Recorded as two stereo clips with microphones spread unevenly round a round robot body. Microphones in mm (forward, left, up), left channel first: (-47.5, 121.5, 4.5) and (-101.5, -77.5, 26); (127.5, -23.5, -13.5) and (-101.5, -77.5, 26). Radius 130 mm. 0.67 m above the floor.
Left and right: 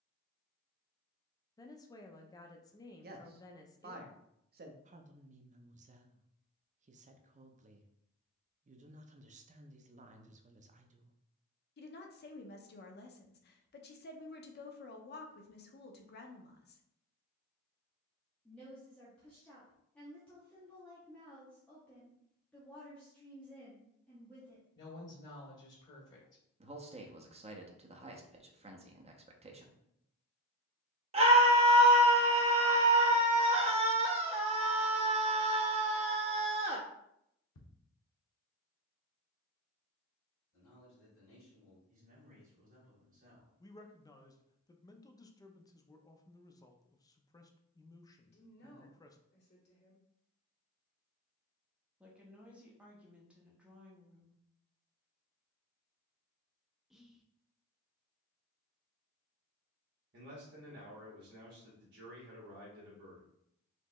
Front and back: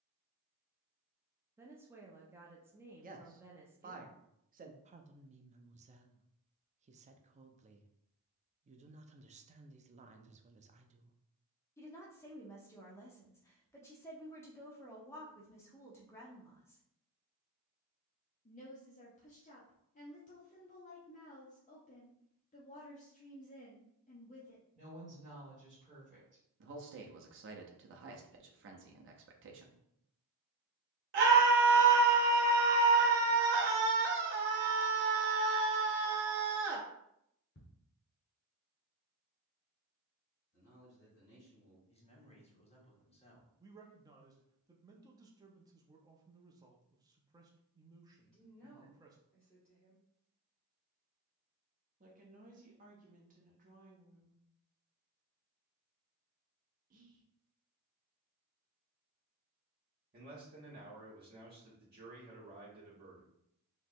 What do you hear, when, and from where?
1.6 s a woman speaking: 105° left, 0.5 m
3.0 s a man speaking: 120° right, 0.7 m
4.8 s a woman speaking: 115° right, 0.5 m
11.8 s a woman speaking: 85° left, 0.8 m
18.4 s a woman speaking: straight ahead, 0.8 m
24.8 s a woman speaking: 105° left, 2.0 m
26.6 s a man speaking: 155° right, 0.7 m
31.1 s a scream: 155° right, 0.7 m
37.5 s ticking: 65° left, 0.8 m
40.5 s a man speaking: 50° left, 2.5 m
41.9 s a man speaking: 45° right, 1.5 m
43.6 s a man speaking: 115° left, 0.6 m
48.2 s a woman speaking: 95° left, 2 m
52.0 s a woman speaking: 165° left, 1.0 m
56.9 s whispering: 155° left, 0.7 m
60.1 s a man speaking: 120° right, 1.3 m